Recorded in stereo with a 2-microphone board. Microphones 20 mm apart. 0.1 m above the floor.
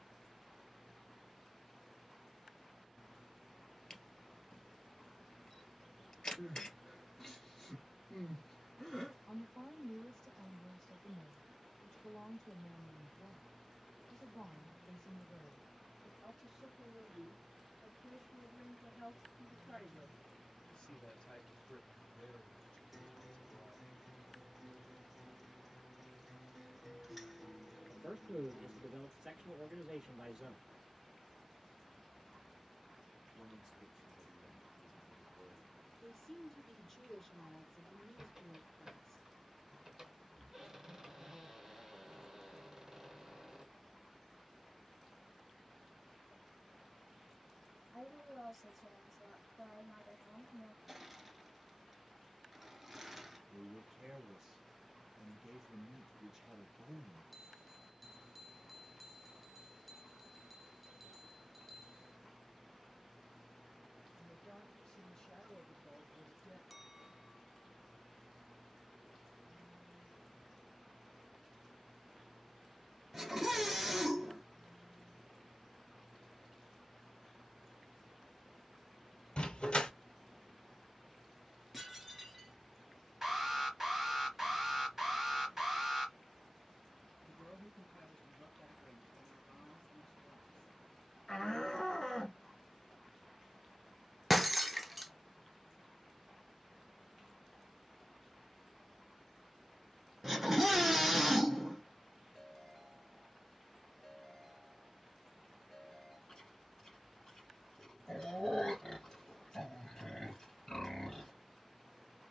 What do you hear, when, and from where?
3.9 s a camera shutter: 40° left (ahead or behind), 2 m
6.4 s crying: 10° left (ahead or behind), 1.6 m
9.2 s a woman speaking: 30° left (ahead or behind), 1.7 m
16.2 s a woman speaking: 5° right (ahead or behind), 1.3 m
20.6 s a man speaking: 30° left (ahead or behind), 1.6 m
22.9 s a guitar: 5° right (ahead or behind), 0.7 m
27.9 s a man speaking: 25° right (ahead or behind), 1.2 m
33.4 s a man speaking: 30° right (ahead or behind), 1.4 m
36.0 s a woman speaking: 10° left (ahead or behind), 1.2 m
38.2 s a squeak: 25° right (ahead or behind), 1.2 m
47.9 s a woman speaking: 5° right (ahead or behind), 1.3 m
50.9 s crushing: 10° right (ahead or behind), 0.8 m
53.5 s a man speaking: 30° right (ahead or behind), 1.3 m
57.3 s a bell: centre (ahead or behind), 0.6 m
64.2 s a woman speaking: 35° left (ahead or behind), 1.5 m
66.7 s a clink: 10° right (ahead or behind), 0.7 m
73.1 s a scream: 15° right (ahead or behind), 1.3 m
79.4 s a dog barking: 65° left (ahead or behind), 0.6 m
81.7 s dishes clattering: 5° right (ahead or behind), 1.1 m
83.2 s an alarm: 20° right (ahead or behind), 2.5 m
87.2 s a woman speaking: 30° left (ahead or behind), 1.8 m
91.3 s a shout: 35° left (ahead or behind), 1.3 m
94.3 s breaking glass: 5° right (ahead or behind), 0.6 m
100.2 s a scream: 20° right (ahead or behind), 1.1 m
102.3 s a ringtone: centre (ahead or behind), 1.0 m
106.3 s chewing: 30° left (ahead or behind), 2 m